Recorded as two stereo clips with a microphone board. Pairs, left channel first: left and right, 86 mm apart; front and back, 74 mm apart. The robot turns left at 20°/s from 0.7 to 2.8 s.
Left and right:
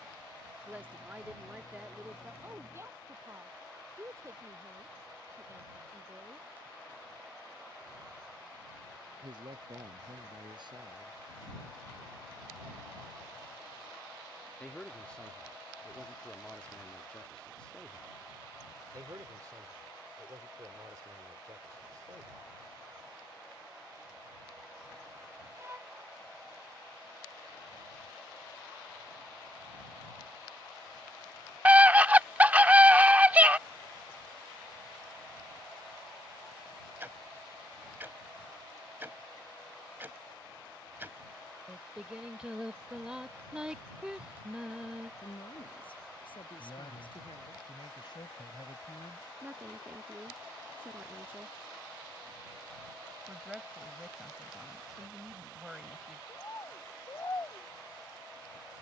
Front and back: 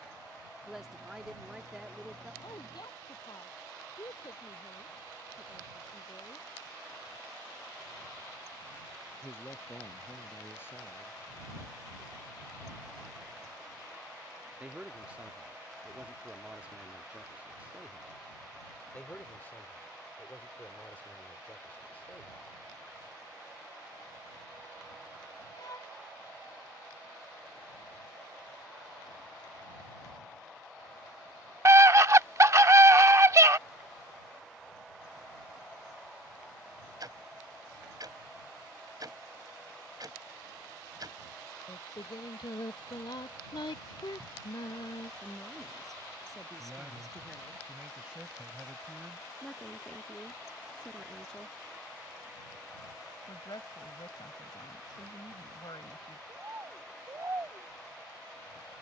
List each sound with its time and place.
0.7 s a woman speaking: 105° right; by 2.3 s 135° right
2.4 s a woman speaking: 25° right; by 6.5 s 30° right
9.2 s a man speaking: 60° right
14.6 s a man speaking: 145° left
18.9 s a man speaking: 60° right
25.5 s a violin: 35° right
31.6 s a scream: 155° right
37.0 s ticking: 155° right
41.7 s singing: 10° right
45.2 s a woman speaking: 85° left
46.6 s a man speaking: 105° left
49.4 s a woman speaking: 60° right
53.3 s a woman speaking: 5° right
56.3 s a bird: 135° left